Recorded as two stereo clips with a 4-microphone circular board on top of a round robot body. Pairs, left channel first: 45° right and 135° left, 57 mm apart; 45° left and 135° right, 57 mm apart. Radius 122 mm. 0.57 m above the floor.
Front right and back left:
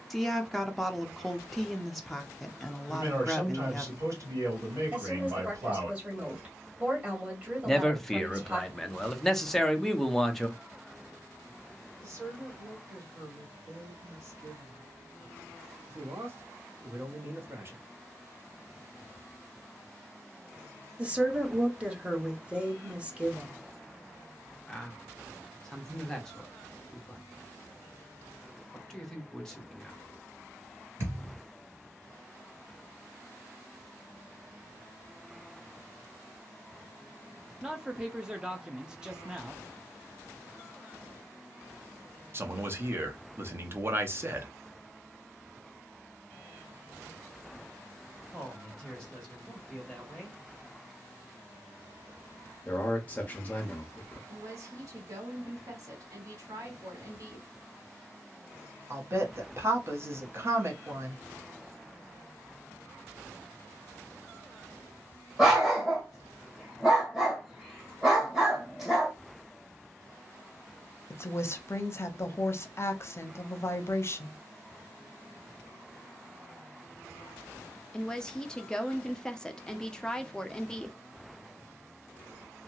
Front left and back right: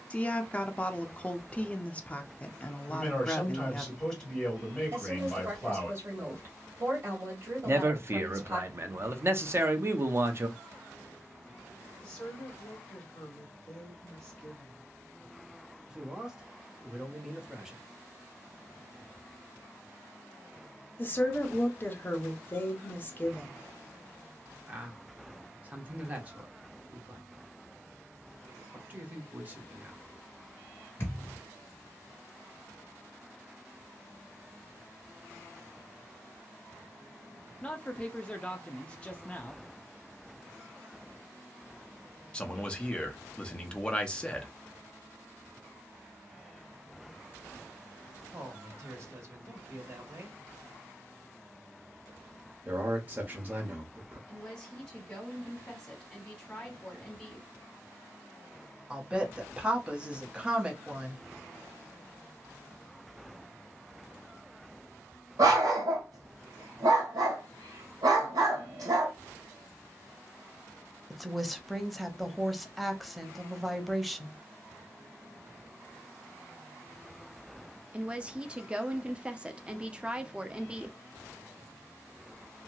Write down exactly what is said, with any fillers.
See, I've got a bottle of cold tea in this pocket and a lot Women of are grub in the sometimes other. supposed to be able to make As soon rain as the by breakfast plowing. was removed, Lord Elmwood drew the Never letter fear, from his replied pocket. Manuel. If necessary, we will want you. The servant looked at her with vague misgiving. Cloth? It would only mean a thrashing. The servant looked at her with vague misgiving. Ah, something of that sort. Fine. What do you think would suit me now? Not for papers or documents, just now. Someone was here, listening to what I said. Oh, my dearest Lisbeth, don't feel that way. There are exceptions, I know. Was he to go and confess it, and be tried for it, and be... I'll bet that Papa's is a comic one. Its whisperings have the hoarse accent of a vibration. And was he to go and confess it, and be tried for it, and be...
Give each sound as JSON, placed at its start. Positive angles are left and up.
{"t": 0.1, "sound": "a woman speaking", "azimuth_deg": 40, "distance_m": 0.6}
{"t": 2.9, "sound": "a man speaking", "azimuth_deg": 120, "distance_m": 1.9}
{"t": 4.9, "sound": "a woman speaking", "azimuth_deg": -160, "distance_m": 1.9}
{"t": 7.7, "sound": "a man speaking", "azimuth_deg": -125, "distance_m": 0.7}
{"t": 12.0, "sound": "a woman speaking", "azimuth_deg": 120, "distance_m": 1.8}
{"t": 15.9, "sound": "a man speaking", "azimuth_deg": 150, "distance_m": 1.0}
{"t": 21.0, "sound": "a woman speaking", "azimuth_deg": 75, "distance_m": 1.1}
{"t": 24.7, "sound": "a man speaking", "azimuth_deg": -115, "distance_m": 1.2}
{"t": 31.0, "sound": "a thud", "azimuth_deg": 95, "distance_m": 1.2}
{"t": 37.6, "sound": "a man speaking", "azimuth_deg": 80, "distance_m": 0.7}
{"t": 42.3, "sound": "a man speaking", "azimuth_deg": 110, "distance_m": 0.9}
{"t": 48.3, "sound": "a man speaking", "azimuth_deg": -130, "distance_m": 1.5}
{"t": 52.6, "sound": "a man speaking", "azimuth_deg": -95, "distance_m": 1.0}
{"t": 54.3, "sound": "a woman speaking", "azimuth_deg": 115, "distance_m": 1.7}
{"t": 58.9, "sound": "a woman speaking", "azimuth_deg": 155, "distance_m": 1.0}
{"t": 65.4, "sound": "a dog barking", "azimuth_deg": -140, "distance_m": 1.3}
{"t": 71.1, "sound": "a woman speaking", "azimuth_deg": -45, "distance_m": 0.8}
{"t": 77.9, "sound": "a woman speaking", "azimuth_deg": -100, "distance_m": 0.6}